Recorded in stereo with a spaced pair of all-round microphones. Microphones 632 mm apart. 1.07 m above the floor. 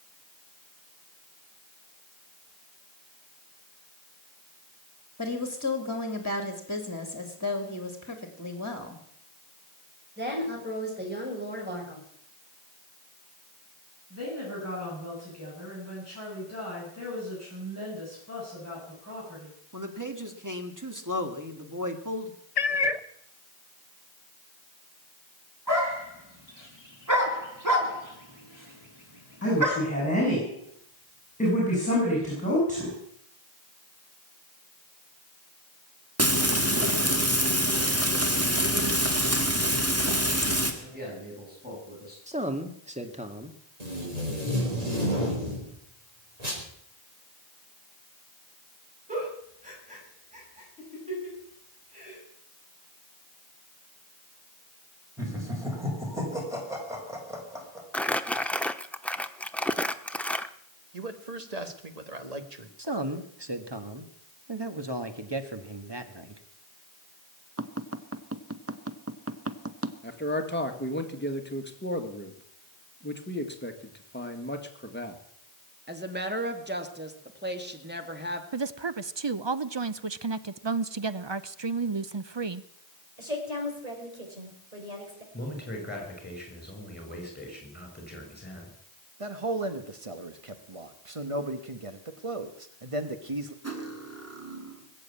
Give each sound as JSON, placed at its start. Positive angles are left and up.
{"t": 5.2, "sound": "a woman speaking", "side_deg": 25, "distance_m": 2.5}
{"t": 10.2, "sound": "a woman speaking", "side_deg": -15, "distance_m": 6.5}
{"t": 14.1, "sound": "a woman speaking", "side_deg": -25, "distance_m": 7.0}
{"t": 19.7, "sound": "a man speaking", "side_deg": -30, "distance_m": 1.9}
{"t": 22.6, "sound": "a cat meowing", "side_deg": 65, "distance_m": 0.7}
{"t": 25.7, "sound": "a dog barking", "side_deg": -30, "distance_m": 4.5}
{"t": 29.4, "sound": "a woman speaking", "side_deg": 10, "distance_m": 6.5}
{"t": 36.2, "sound": "frying", "side_deg": -25, "distance_m": 1.7}
{"t": 40.8, "sound": "a man speaking", "side_deg": -15, "distance_m": 9.0}
{"t": 42.3, "sound": "a man speaking", "side_deg": -10, "distance_m": 1.9}
{"t": 43.8, "sound": "tape being pulled", "side_deg": -85, "distance_m": 4.0}
{"t": 49.1, "sound": "a giggle", "side_deg": -10, "distance_m": 8.5}
{"t": 55.2, "sound": "laughter", "side_deg": -5, "distance_m": 5.5}
{"t": 57.9, "sound": "crumpling", "side_deg": 0, "distance_m": 0.7}
{"t": 60.9, "sound": "a man speaking", "side_deg": -80, "distance_m": 1.8}
{"t": 62.8, "sound": "a man speaking", "side_deg": -40, "distance_m": 1.6}
{"t": 67.6, "sound": "tapping", "side_deg": -20, "distance_m": 0.8}
{"t": 70.0, "sound": "a man speaking", "side_deg": 15, "distance_m": 1.9}
{"t": 75.9, "sound": "a woman speaking", "side_deg": -15, "distance_m": 1.9}
{"t": 78.5, "sound": "a woman speaking", "side_deg": -45, "distance_m": 0.7}
{"t": 83.2, "sound": "a woman speaking", "side_deg": -85, "distance_m": 4.5}
{"t": 85.3, "sound": "a man speaking", "side_deg": 15, "distance_m": 6.5}
{"t": 89.2, "sound": "a man speaking", "side_deg": -55, "distance_m": 1.3}
{"t": 93.6, "sound": "cutlery clinking", "side_deg": -25, "distance_m": 2.0}